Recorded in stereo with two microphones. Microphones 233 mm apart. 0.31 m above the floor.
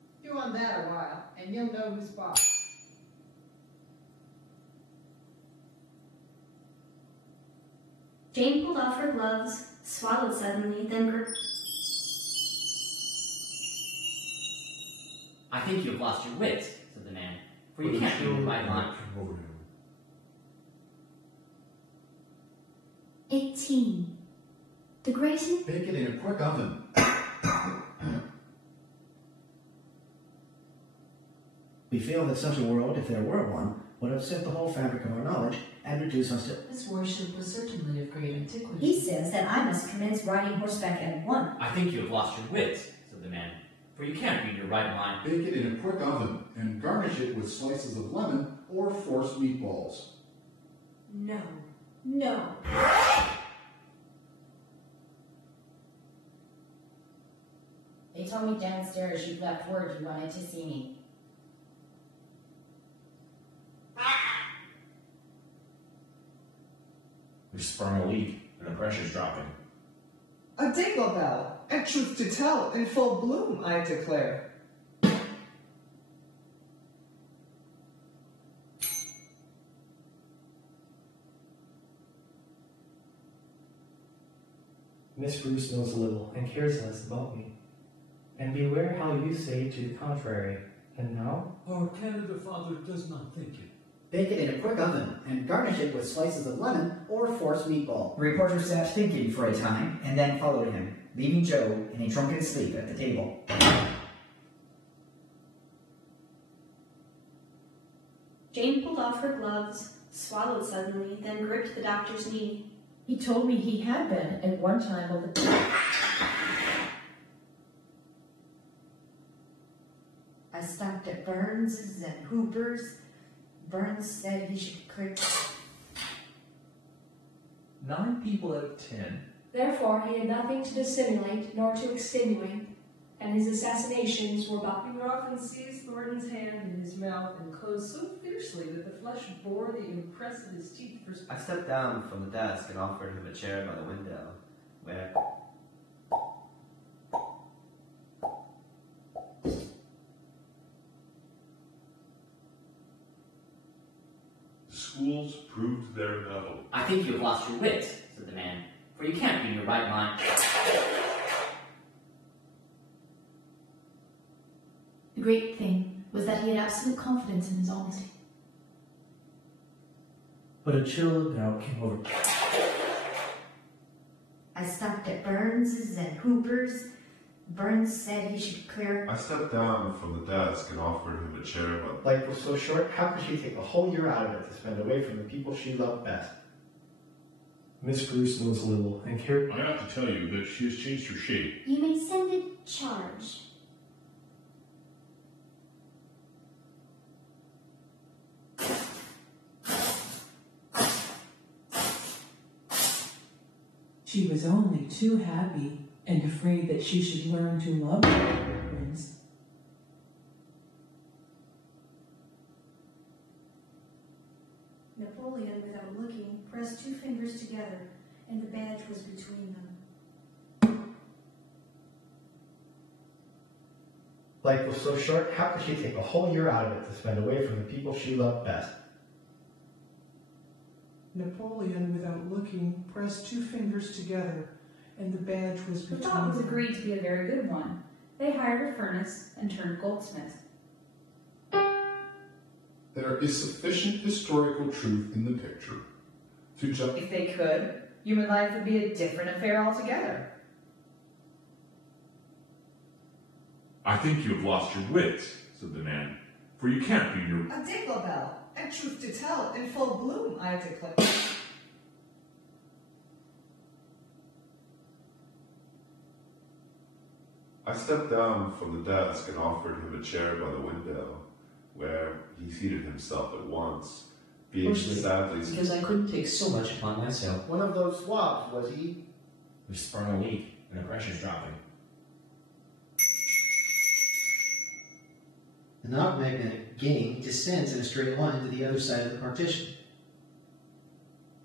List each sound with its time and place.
0.2 s a woman speaking: 50° right (ahead or behind), 1.3 m
2.4 s a bell: 20° left (ahead or behind), 0.7 m
8.3 s a woman speaking: 15° right (ahead or behind), 1.8 m
11.3 s a chime: 20° right (ahead or behind), 1.1 m
15.5 s a man speaking: 10° left (ahead or behind), 1.1 m
17.8 s a man speaking: 15° right (ahead or behind), 1.1 m
23.3 s a woman speaking: 15° left (ahead or behind), 0.9 m
25.7 s a man speaking: 5° right (ahead or behind), 1.6 m
27.0 s a cough: 45° right (ahead or behind), 1.9 m
31.9 s a man speaking: 5° right (ahead or behind), 1.1 m
36.7 s a woman speaking: 5° right (ahead or behind), 1.7 m
38.8 s a woman speaking: centre (ahead or behind), 1.9 m
41.6 s a man speaking: 35° right (ahead or behind), 1.4 m
45.2 s a man speaking: 5° right (ahead or behind), 1.5 m
51.1 s a woman speaking: 35° left (ahead or behind), 1.7 m
52.6 s a zipper: 5° right (ahead or behind), 1.1 m
58.1 s a woman speaking: 20° right (ahead or behind), 1.2 m
64.0 s a cat meowing: 10° left (ahead or behind), 1.5 m
67.5 s a man speaking: 15° right (ahead or behind), 1.0 m
70.6 s a woman speaking: 20° left (ahead or behind), 0.9 m
75.0 s a snare drum: 25° left (ahead or behind), 1.6 m
78.8 s a bell: 25° left (ahead or behind), 0.9 m
85.2 s a man speaking: 20° right (ahead or behind), 1.4 m
91.7 s a man speaking: 20° left (ahead or behind), 0.9 m
94.1 s a man speaking: 10° right (ahead or behind), 0.9 m
98.2 s a man speaking: 15° left (ahead or behind), 1.3 m
103.5 s a door slam: 65° right (ahead or behind), 1.5 m
108.5 s a woman speaking: 30° right (ahead or behind), 1.0 m
113.1 s a woman speaking: 5° right (ahead or behind), 0.9 m
115.3 s a squeak: 15° left (ahead or behind), 1.0 m
120.5 s a woman speaking: 15° right (ahead or behind), 1.2 m
125.2 s cutlery clinking: 70° right (ahead or behind), 1.3 m
127.8 s a man speaking: 10° right (ahead or behind), 1.1 m
129.5 s a woman speaking: 35° right (ahead or behind), 1.3 m
134.8 s a woman speaking: 20° left (ahead or behind), 1.9 m
141.3 s a man speaking: 10° left (ahead or behind), 1.0 m
145.2 s a pop: 10° left (ahead or behind), 0.6 m
149.4 s writing: 5° left (ahead or behind), 1.6 m
154.7 s a man speaking: 5° right (ahead or behind), 1.7 m
156.7 s a man speaking: 10° right (ahead or behind), 1.7 m
160.2 s a splash: 35° right (ahead or behind), 1.2 m
165.2 s a woman speaking: 45° right (ahead or behind), 1.4 m
170.7 s a man speaking: 5° left (ahead or behind), 1.5 m
172.1 s a splash: 25° right (ahead or behind), 0.8 m
174.6 s a woman speaking: centre (ahead or behind), 1.8 m
179.1 s a man speaking: 40° right (ahead or behind), 1.9 m
182.0 s a man speaking: 45° right (ahead or behind), 1.4 m
187.8 s a man speaking: 10° left (ahead or behind), 1.6 m
189.5 s a man speaking: 5° left (ahead or behind), 1.2 m
191.7 s a woman speaking: 30° right (ahead or behind), 1.7 m
198.6 s footsteps: 70° right (ahead or behind), 1.2 m; by 203.1 s 35° left (ahead or behind), 1.7 m
204.1 s a woman speaking: 20° right (ahead or behind), 1.1 m
208.0 s dishes clattering: 20° left (ahead or behind), 0.6 m
215.0 s a woman speaking: 15° left (ahead or behind), 1.4 m
220.6 s a thud: centre (ahead or behind), 0.6 m
224.4 s a man speaking: 15° left (ahead or behind), 1.4 m
231.1 s a woman speaking: 10° left (ahead or behind), 0.9 m
235.9 s a woman speaking: 25° right (ahead or behind), 0.9 m
241.5 s a piano: 20° left (ahead or behind), 0.9 m
242.9 s a man speaking: 15° right (ahead or behind), 1.5 m
247.0 s a woman speaking: 10° right (ahead or behind), 1.3 m
253.8 s a man speaking: 10° right (ahead or behind), 1.3 m
257.5 s a woman speaking: 25° right (ahead or behind), 1.9 m
261.0 s a snare drum: 30° left (ahead or behind), 0.9 m
267.7 s a man speaking: 30° right (ahead or behind), 0.9 m
274.6 s a man speaking: 20° right (ahead or behind), 0.8 m
277.5 s a man speaking: 25° right (ahead or behind), 1.2 m
279.7 s a man speaking: 25° right (ahead or behind), 1.1 m
283.0 s a bell: 10° right (ahead or behind), 2.0 m
285.8 s a man speaking: 30° left (ahead or behind), 1.5 m